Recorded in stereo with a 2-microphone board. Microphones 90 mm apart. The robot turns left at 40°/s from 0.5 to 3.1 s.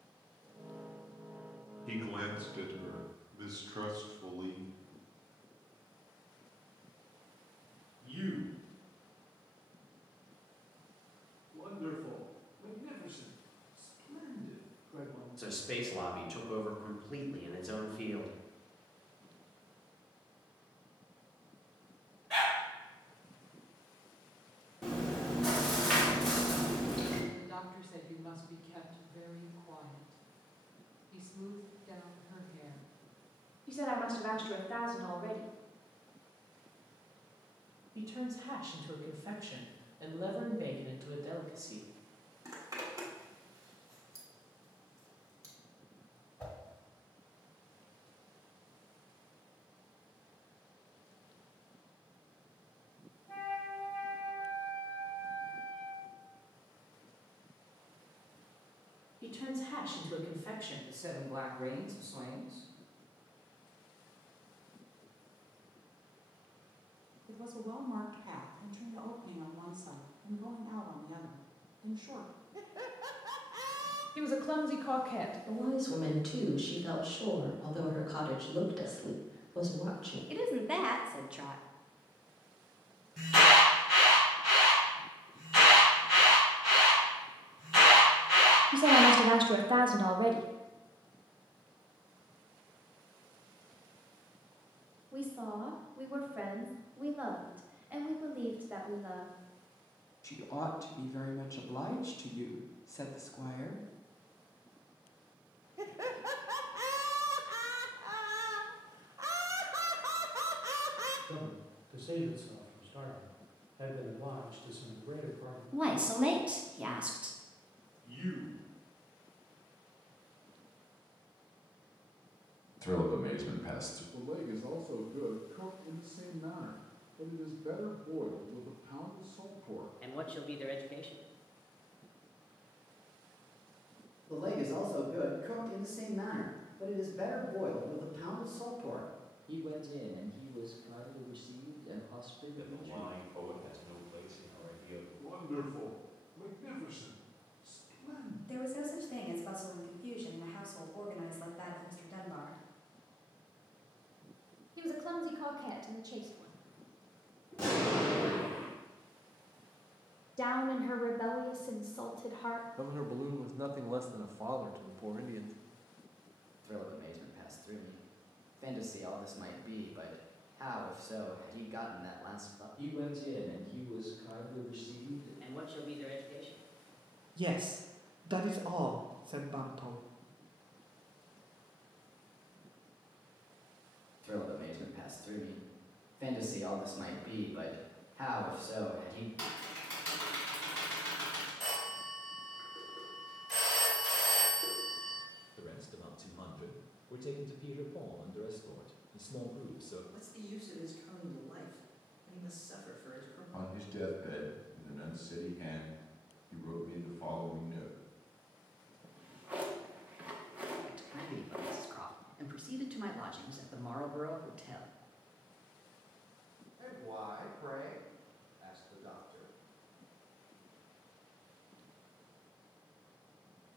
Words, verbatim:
He glanced at her mistrustfully. You. Wonderful. Magnificent. Splendid. Greg. So Space Lobby took over completely in its own field. The doctor said you must be kept very quiet. He smoothed down her hair. You said I must have asked you a thousand already. He turns hash into a confection and leather and bacon into a delicacy. He turns hash into a confection. The seven black grains of swains. It was a well-marked path, entering the opening on one side and going out on the other. In short, he was a clumsy coquette. A wise woman, too, she felt sure, although her cottage looked asleep, was watching. It isn't that, said Trot. You said I must have asked you a thousand already. We saw, we were friends, we loved, and we believed that we loved. She ought to be very much obliged to you, said the squire. Come, to save itself from starving, I've been obliged to send a greater party. Why so late? He asked. You. Thrill of amazement passed. The leg is also good, cooked in the same manner, but it is better boiled with a pound of salt pork. And what shall be their education? The leg is also good, cooked in the same manner, but it is better boiled with a pound of salt pork. He went in, and he was kindly received and hospitably treated. The lying poet has no place in our idea. Wonderful, magnificent, splendid. There was no such thing as bustle and confusion in a household organized like that of Mister Dunbar. He was a clumsy coquette and a chaste one. Down in her rebellious, insulted heart. But her balloon was nothing less than a father to the poor Indians. Thrill of amazement passed through me. Fantasy all this might be, but how, if so, had he gotten that last thought? He went in, and he was kindly received. And what shall be their education? Yes, that is all, said Banto. Thrill of amazement passed through me. Fantasy all this might be, but how, if so, had he... The rest, about two hundred, were taken to Peter Paul under escort, in small groups of... What's the use of his coming to life? He must suffer for his purpose. On his deathbed, with an unsteady hand, he wrote me the following note. Kindly, Missus Croft, and proceeded to my lodgings at the Marlborough Hotel. And why, pray? Asked the doctor.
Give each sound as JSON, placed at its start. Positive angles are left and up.
{"t": 1.9, "sound": "a man speaking", "azimuth_deg": 5, "distance_m": 0.9}
{"t": 8.0, "sound": "a man speaking", "side_deg": -15, "distance_m": 2.5}
{"t": 11.5, "sound": "a man speaking", "side_deg": -15, "distance_m": 1.4}
{"t": 15.4, "sound": "a man speaking", "side_deg": 0, "distance_m": 1.1}
{"t": 22.3, "sound": "a dog barking", "side_deg": 0, "distance_m": 1.8}
{"t": 24.8, "sound": "chewing", "side_deg": 5, "distance_m": 1.0}
{"t": 27.3, "sound": "a woman speaking", "side_deg": 10, "distance_m": 1.5}
{"t": 33.7, "sound": "a woman speaking", "side_deg": 10, "distance_m": 0.8}
{"t": 38.0, "sound": "a woman speaking", "side_deg": -40, "distance_m": 1.3}
{"t": 42.5, "sound": "a zipper", "side_deg": -40, "distance_m": 0.9}
{"t": 46.4, "sound": "a whoosh", "side_deg": 15, "distance_m": 1.3}
{"t": 53.3, "sound": "a flute", "side_deg": 20, "distance_m": 1.3}
{"t": 59.2, "sound": "a woman speaking", "side_deg": 20, "distance_m": 2.5}
{"t": 60.9, "sound": "a man speaking", "side_deg": -35, "distance_m": 1.4}
{"t": 67.3, "sound": "a woman speaking", "side_deg": -55, "distance_m": 0.8}
{"t": 72.5, "sound": "laughter", "side_deg": -45, "distance_m": 0.5}
{"t": 74.2, "sound": "a woman speaking", "side_deg": 10, "distance_m": 0.9}
{"t": 75.5, "sound": "a woman speaking", "side_deg": 5, "distance_m": 1.5}
{"t": 80.3, "sound": "a woman speaking", "side_deg": -10, "distance_m": 0.6}
{"t": 83.2, "sound": "an alarm", "side_deg": 0, "distance_m": 2.0}
{"t": 88.7, "sound": "a woman speaking", "side_deg": -60, "distance_m": 0.6}
{"t": 95.1, "sound": "a woman speaking", "side_deg": -20, "distance_m": 0.8}
{"t": 100.2, "sound": "a woman speaking", "side_deg": 35, "distance_m": 0.7}
{"t": 105.8, "sound": "laughter", "side_deg": -35, "distance_m": 0.5}
{"t": 111.3, "sound": "a man speaking", "side_deg": -65, "distance_m": 1.1}
{"t": 115.7, "sound": "a woman speaking", "side_deg": -15, "distance_m": 0.6}
{"t": 118.0, "sound": "a man speaking", "side_deg": 5, "distance_m": 2.5}
{"t": 122.8, "sound": "a man speaking", "side_deg": 35, "distance_m": 1.0}
{"t": 124.1, "sound": "a man speaking", "side_deg": -75, "distance_m": 0.6}
{"t": 130.0, "sound": "a man speaking", "side_deg": 15, "distance_m": 0.6}
{"t": 134.3, "sound": "a man speaking", "side_deg": -5, "distance_m": 2.0}
{"t": 139.5, "sound": "a man speaking", "side_deg": -60, "distance_m": 0.6}
{"t": 142.6, "sound": "a man speaking", "side_deg": -40, "distance_m": 1.2}
{"t": 145.2, "sound": "a man speaking", "side_deg": 15, "distance_m": 0.9}
{"t": 148.5, "sound": "a woman speaking", "side_deg": 20, "distance_m": 1.5}
{"t": 154.8, "sound": "a woman speaking", "side_deg": -45, "distance_m": 0.8}
{"t": 157.5, "sound": "an explosion", "side_deg": 15, "distance_m": 2.0}
{"t": 160.4, "sound": "a woman speaking", "side_deg": 35, "distance_m": 0.5}
{"t": 162.8, "sound": "a man speaking", "side_deg": -30, "distance_m": 0.5}
{"t": 166.6, "sound": "a man speaking", "side_deg": -35, "distance_m": 0.8}
{"t": 172.8, "sound": "a man speaking", "side_deg": 5, "distance_m": 2.0}
{"t": 175.4, "sound": "a man speaking", "side_deg": -5, "distance_m": 1.8}
{"t": 177.4, "sound": "a man speaking", "side_deg": -65, "distance_m": 0.6}
{"t": 184.2, "sound": "a man speaking", "side_deg": -20, "distance_m": 1.4}
{"t": 189.4, "sound": "typing on a keyboard", "side_deg": 20, "distance_m": 2.0}
{"t": 191.6, "sound": "a phone ringing", "side_deg": 0, "distance_m": 1.8}
{"t": 195.6, "sound": "a man speaking", "side_deg": 50, "distance_m": 0.5}
{"t": 200.1, "sound": "a man speaking", "side_deg": 0, "distance_m": 1.9}
{"t": 203.5, "sound": "a man speaking", "side_deg": 30, "distance_m": 1.3}
{"t": 209.0, "sound": "a drawer", "side_deg": -20, "distance_m": 0.6}
{"t": 210.9, "sound": "a man speaking", "side_deg": -15, "distance_m": 0.7}
{"t": 216.8, "sound": "a man speaking", "side_deg": -65, "distance_m": 1.3}